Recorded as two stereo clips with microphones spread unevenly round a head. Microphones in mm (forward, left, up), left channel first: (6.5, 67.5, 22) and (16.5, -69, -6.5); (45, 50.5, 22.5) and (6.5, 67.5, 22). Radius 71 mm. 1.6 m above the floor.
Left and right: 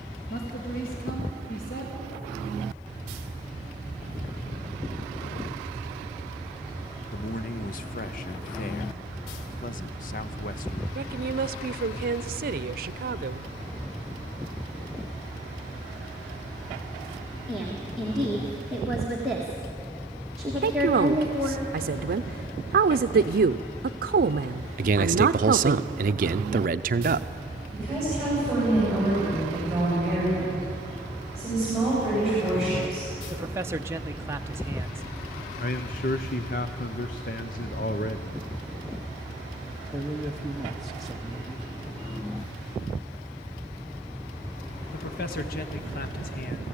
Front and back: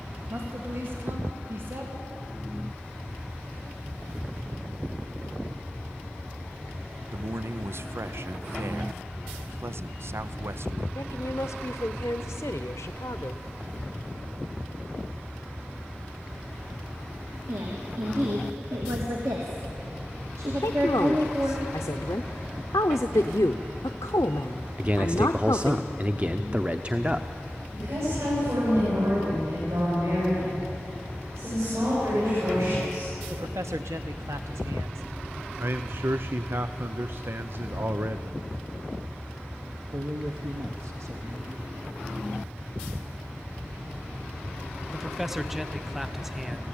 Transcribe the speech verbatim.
Must the police come? He said. The morning was fresh and fair. Pleasant southwester. Reckon you must be from Kansas City or Chicago. Yeah, indeed. It was with this. She prepared only for... I said to him, how is it that you, a coal man... Again, I staked the whole sum, and again, the red turned up. Because I'm formally working and going married. Some small British oceans. The professor gently clapped his hands. I am sure she half understands it already. Only a few months, said maybe. The professor gently clapped his hand.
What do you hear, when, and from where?
0.3 s a man speaking: 125° left, 2.5 m
7.1 s a man speaking: 130° left, 0.6 m
10.9 s a woman speaking: 65° right, 0.6 m
17.5 s a woman speaking: straight behind, 2 m
20.6 s a woman speaking: 60° right, 0.5 m
24.8 s a man speaking: 125° right, 0.6 m
27.7 s a woman speaking: 175° right, 9.5 m
33.3 s a man speaking: 165° right, 0.8 m
35.6 s a man speaking: 125° left, 0.7 m
39.9 s a man speaking: 175° right, 1.0 m
44.9 s a man speaking: 70° left, 1.3 m